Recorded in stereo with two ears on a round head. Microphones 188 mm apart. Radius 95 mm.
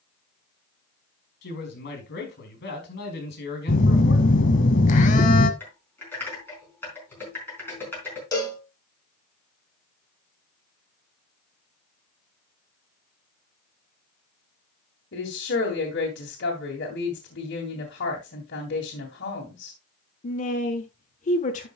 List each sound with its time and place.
1.4 s a man speaking: 55° left (ahead or behind), 4.5 m
3.7 s a phone buzzing: 35° left (ahead or behind), 0.9 m
5.6 s typing on a keyboard: 10° left (ahead or behind), 4.5 m
8.3 s a cowbell: 20° left (ahead or behind), 3 m
15.1 s a woman speaking: 50° left (ahead or behind), 2.0 m
20.2 s a woman speaking: 35° left (ahead or behind), 1.0 m